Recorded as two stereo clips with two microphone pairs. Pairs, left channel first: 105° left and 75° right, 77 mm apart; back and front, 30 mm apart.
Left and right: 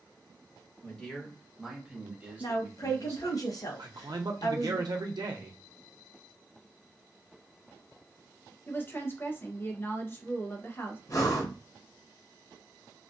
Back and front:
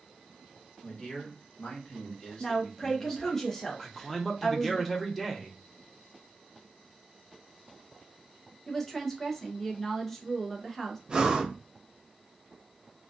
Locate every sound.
0.8 s a man speaking: 170° left, 1.2 m; by 3.4 s 105° right, 1.2 m
2.4 s a woman speaking: 110° left, 0.8 m
3.8 s a man speaking: 95° right, 0.7 m
8.7 s a woman speaking: 110° left, 0.6 m
11.1 s breathing: 60° left, 0.6 m